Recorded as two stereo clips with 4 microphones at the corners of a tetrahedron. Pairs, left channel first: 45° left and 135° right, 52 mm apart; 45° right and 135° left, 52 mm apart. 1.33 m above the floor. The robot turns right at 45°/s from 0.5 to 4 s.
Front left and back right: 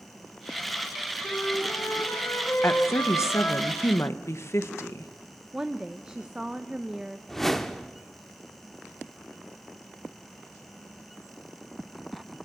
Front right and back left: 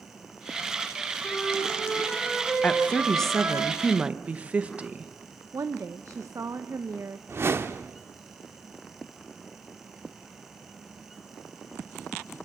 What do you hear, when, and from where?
1.2 s a flute: 5° right, 4.5 m; by 3.6 s 105° left, 4.5 m
2.6 s a woman speaking: 10° left, 1.5 m; by 5.1 s 70° left, 1.5 m
5.5 s a woman speaking: 150° left, 0.9 m
7.3 s a whoosh: 130° left, 1.2 m